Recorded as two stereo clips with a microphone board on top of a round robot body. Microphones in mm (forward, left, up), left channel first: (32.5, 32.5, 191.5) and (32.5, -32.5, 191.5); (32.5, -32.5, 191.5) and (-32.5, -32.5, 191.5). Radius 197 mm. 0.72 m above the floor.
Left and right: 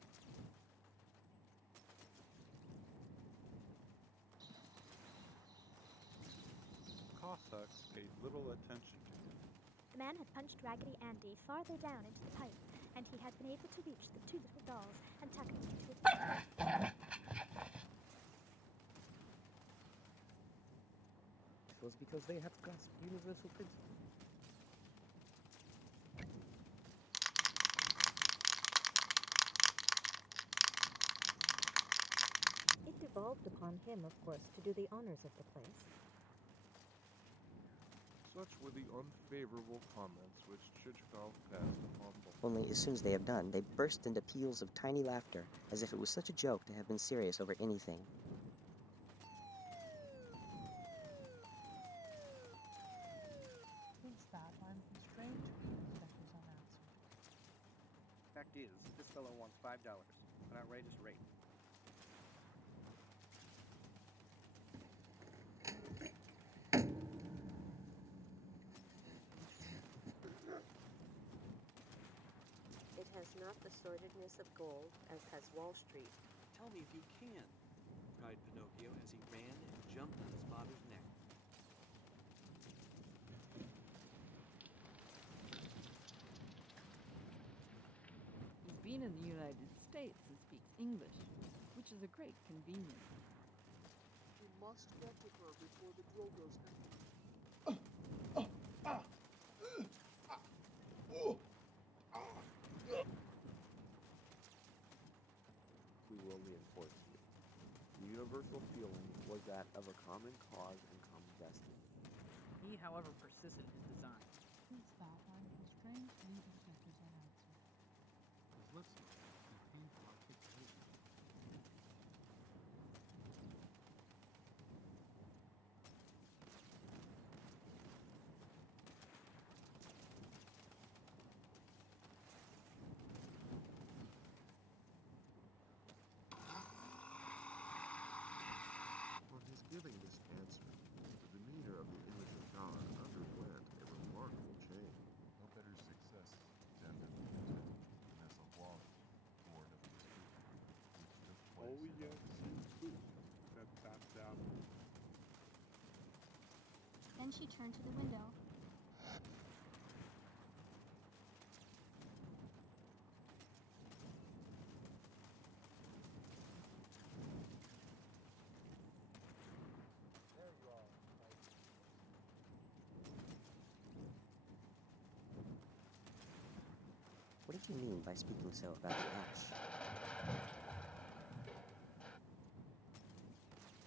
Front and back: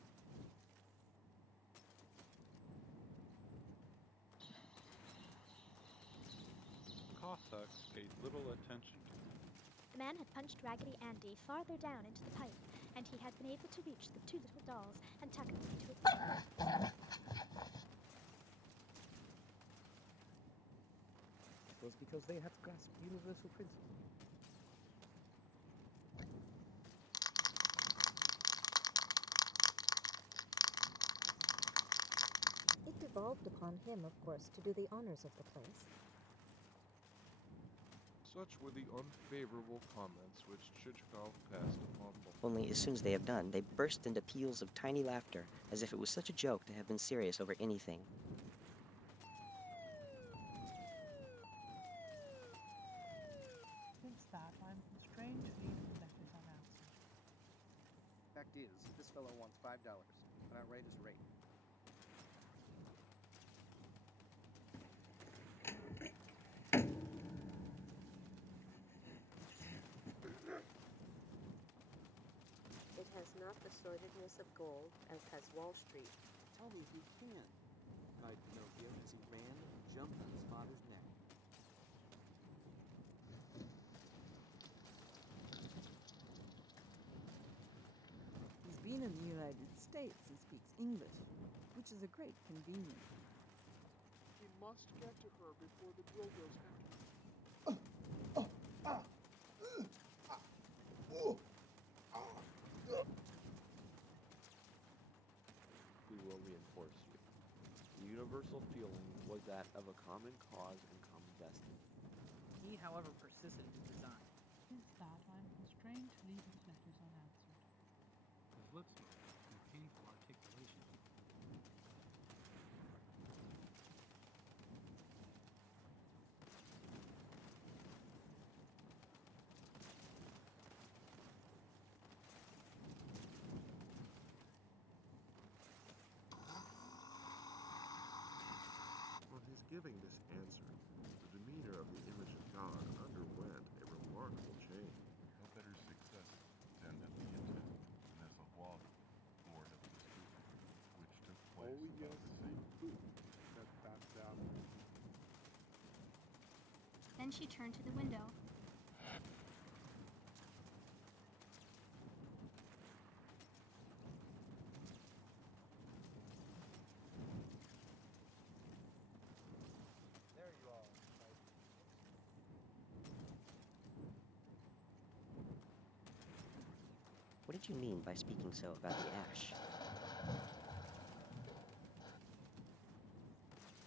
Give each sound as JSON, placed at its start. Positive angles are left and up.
{"t": 4.4, "sound": "a bird", "azimuth_deg": -80}
{"t": 7.1, "sound": "a man speaking", "azimuth_deg": -60}
{"t": 9.9, "sound": "a woman speaking", "azimuth_deg": -70}
{"t": 16.0, "sound": "a dog barking", "azimuth_deg": -20}
{"t": 21.7, "sound": "a man speaking", "azimuth_deg": 45}
{"t": 26.1, "sound": "ticking", "azimuth_deg": -5}
{"t": 32.9, "sound": "a woman speaking", "azimuth_deg": -150}
{"t": 38.2, "sound": "a man speaking", "azimuth_deg": -70}
{"t": 42.4, "sound": "a man speaking", "azimuth_deg": 85}
{"t": 49.2, "sound": "a fire alarm", "azimuth_deg": -60}
{"t": 54.0, "sound": "a woman speaking", "azimuth_deg": -130}
{"t": 58.4, "sound": "a man speaking", "azimuth_deg": 35}
{"t": 64.7, "sound": "a door slam", "azimuth_deg": -55}
{"t": 70.2, "sound": "a dog barking", "azimuth_deg": -105}
{"t": 73.0, "sound": "a woman speaking", "azimuth_deg": -45}
{"t": 76.5, "sound": "a man speaking", "azimuth_deg": 170}
{"t": 83.2, "sound": "running footsteps", "azimuth_deg": -35}
{"t": 88.6, "sound": "a woman speaking", "azimuth_deg": -155}
{"t": 94.4, "sound": "a woman speaking", "azimuth_deg": -70}
{"t": 97.7, "sound": "a shout", "azimuth_deg": -165}
{"t": 106.1, "sound": "a man speaking", "azimuth_deg": 105}
{"t": 112.6, "sound": "a man speaking", "azimuth_deg": 135}
{"t": 114.7, "sound": "a woman speaking", "azimuth_deg": -110}
{"t": 118.6, "sound": "a man speaking", "azimuth_deg": -115}
{"t": 136.3, "sound": "a blender", "azimuth_deg": 15}
{"t": 139.3, "sound": "a man speaking", "azimuth_deg": -125}
{"t": 145.4, "sound": "a man speaking", "azimuth_deg": -115}
{"t": 151.6, "sound": "a man speaking", "azimuth_deg": 150}
{"t": 157.2, "sound": "a woman speaking", "azimuth_deg": -90}
{"t": 158.9, "sound": "a whoosh", "azimuth_deg": -65}
{"t": 170.3, "sound": "a man speaking", "azimuth_deg": -100}
{"t": 177.5, "sound": "a man speaking", "azimuth_deg": -75}
{"t": 178.9, "sound": "crushing", "azimuth_deg": 15}